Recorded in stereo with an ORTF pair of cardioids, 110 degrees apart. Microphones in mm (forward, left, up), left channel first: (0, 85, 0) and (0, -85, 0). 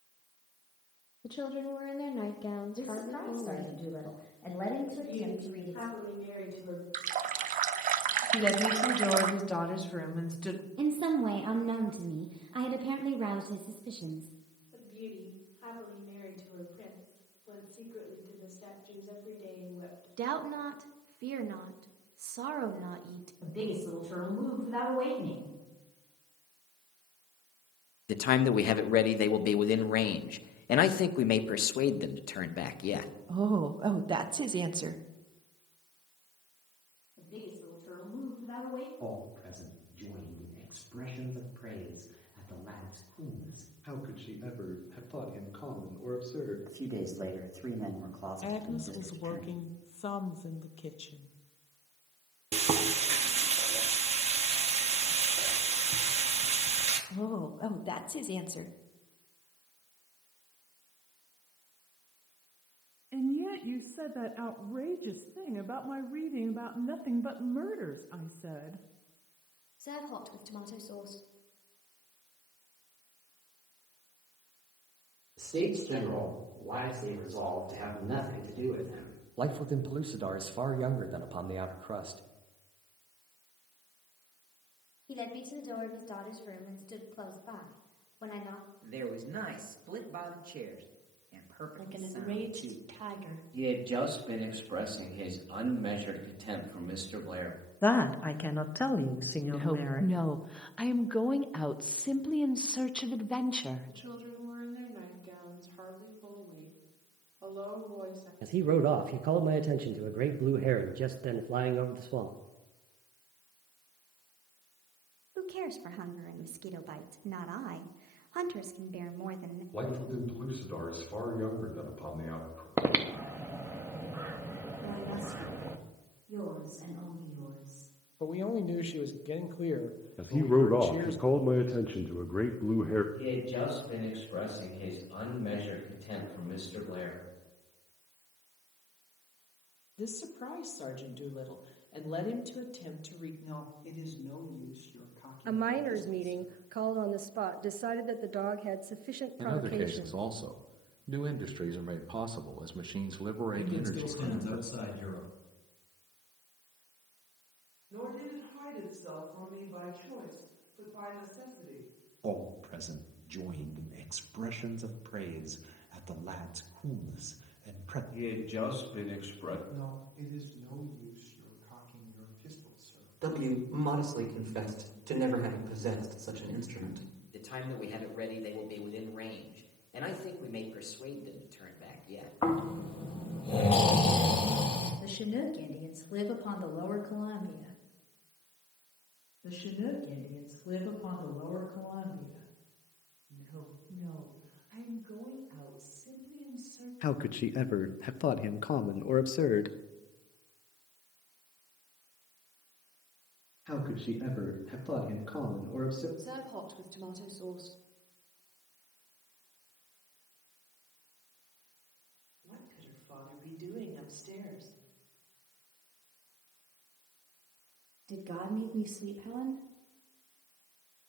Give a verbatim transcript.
The children were in their nightgowns. This is Five Stars Doolittle, and Lennon took him to read it. Happily married to the... He led me to the door of his daughter's room and stood... In some way unknown to me, I had apparently roused his suspicions. But Beauty, happily married to her prince, went secretly to the statues every day and wept. Doubt not, fear not, sorrow not eat. The base little turtle moved without awakening. The time that we have it ready, they will be within range, and I think we may persuade them to turn back yet. Oh, oh, that's his answer. The biggest little turtle moved without awakening. All present joined in expressions of praise at the lad's coolness. How could she ever have thought him common or absurd? A few days later, three men were closeted. Agnes was working thumbs in the kitchen. Oh, oh, that's his answer. And yet you said that outrageous thing about my reading about nothing but murders, I said. Serve hot with tomato sauce. States General wisely resolved to have nothing to do with him. Life within Pellucidar is far younger than upon the outer crust. He led me to the door of his daughter's room and stood close by. When I knocked, there was nice split-bottomed chairs and perfect like an enraged tiger. He had just been expressing his unmeasured contempt for Mister Blair. That I cannot tell you, Signor no, Merrick. No, I am going out simply in search of adventure. The children were in their nightgowns, hardly full awake. A low voice. As he rode off, he called my attention to a great blue heron just then flying over the swamp. Who cares for hunger and mosquito bite? Not I. Hunters can bear more than... Life within Pellucidar is far younger than upon the outer. Why must you? Yours and only yours. But we only knew she was getting clear. As he rode off, cheers. He called my attention to a great blue hair. He had just been expressing his unmeasured contempt for Mister Blair. This surprised Sergeant Doolittle and led him to attempt to read. No, it is no use your cocky. A miners' meeting called on the spot decided that the dog had sufficient provocation. In other cases also, new industries are made possible as machines liberate energy. Stands outside Europe. Nor did it hide itself from me by choice, but by necessity. All present joined in expressions of praise at the lad's coolness and pre- He had just been expressed. No, it is no use your cocking your pistol, sir. W modestly confessed to never having possessed such an instrument. The time that we have it ready, they will be within range, and I think we may persuade them to turn back yet. The Chinook Indians live upon the lower Columbia. The Chinook Indians live upon the lower Columbia. No, no, I am going out simply in search. How could she ever have thought him common or absurd? How could she ever have thought him common or absurd? Serve hot with tomato sauce. What could her father be doing upstairs? Did God make me sleep, Helen?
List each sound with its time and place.
1.2 s a woman speaking: 25° left, 0.8 m
2.8 s a woman speaking: 10° left, 1.4 m
4.8 s a woman speaking: 35° left, 3.5 m
6.9 s a running tap: 50° right, 0.5 m
8.3 s a woman speaking: 5° left, 1.5 m
10.8 s a woman speaking: 30° right, 0.8 m
14.7 s a woman speaking: 40° left, 3.5 m
20.2 s a woman speaking: 70° right, 0.9 m
23.4 s a woman speaking: 5° right, 3 m
28.1 s a man speaking: 60° left, 0.7 m
33.3 s a woman speaking: 25° right, 0.7 m
37.2 s a woman speaking: 35° left, 2.5 m
39.0 s a man speaking: 10° right, 2.5 m
43.8 s a man speaking: 5° left, 3 m
46.7 s a man speaking: 20° right, 1.8 m
48.4 s a woman speaking: 35° left, 0.7 m
52.5 s frying: 40° right, 0.9 m
57.1 s a woman speaking: 30° left, 0.8 m
63.1 s a woman speaking: 15° right, 0.5 m
69.8 s a woman speaking: 55° left, 1.3 m
75.4 s a man speaking: 30° right, 3.5 m
79.4 s a man speaking: 35° right, 0.8 m
85.1 s a woman speaking: 25° left, 1.9 m
88.8 s a man speaking: 60° right, 1.5 m
91.8 s a woman speaking: 45° right, 1.7 m
93.5 s a man speaking: 30° right, 1.8 m
97.8 s a woman speaking: 10° left, 0.9 m
99.4 s a woman speaking: 5° left, 0.6 m
103.9 s a woman speaking: 30° right, 2.5 m
108.4 s a man speaking: 60° right, 0.5 m
115.4 s a woman speaking: 65° right, 0.8 m
119.7 s a man speaking: 5° left, 3.5 m
122.8 s breathing: 15° right, 0.8 m
124.8 s a woman speaking: 40° right, 2.5 m
128.2 s a man speaking: 35° left, 0.9 m
130.2 s a man speaking: 10° left, 0.6 m
133.1 s a man speaking: 40° left, 4.5 m
140.0 s a woman speaking: 35° left, 1.5 m
143.4 s a man speaking: 40° left, 2 m
145.5 s a woman speaking: 60° right, 0.6 m
149.4 s a man speaking: 30° right, 0.9 m
153.6 s a man speaking: 60° left, 3 m
157.9 s a woman speaking: 35° right, 4 m
162.2 s a man speaking: 45° right, 1.0 m
168.1 s a man speaking: 40° left, 1.7 m
169.7 s a man speaking: 50° right, 3 m
173.2 s a man speaking: 60° right, 4 m
177.3 s a man speaking: 60° left, 2.5 m
182.4 s snoring: 30° left, 1.6 m
185.0 s a woman speaking: 65° left, 1.7 m
189.4 s a woman speaking: 70° left, 1.5 m
193.3 s a woman speaking: 65° right, 3.5 m
197.0 s a man speaking: 55° left, 0.6 m
203.7 s a man speaking: 5° left, 1.8 m
206.2 s a woman speaking: 25° right, 1.7 m
212.4 s a woman speaking: 55° right, 4 m
218.1 s a woman speaking: 55° right, 1.8 m